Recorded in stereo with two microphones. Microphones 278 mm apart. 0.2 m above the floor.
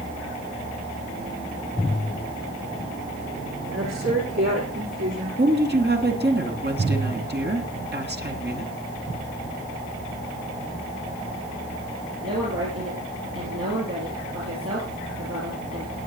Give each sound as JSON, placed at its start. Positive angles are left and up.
{"t": 3.7, "sound": "a woman speaking", "side_deg": -65, "distance_m": 10.0}
{"t": 5.4, "sound": "a woman speaking", "side_deg": -40, "distance_m": 2.5}
{"t": 12.2, "sound": "a woman speaking", "side_deg": -50, "distance_m": 3.5}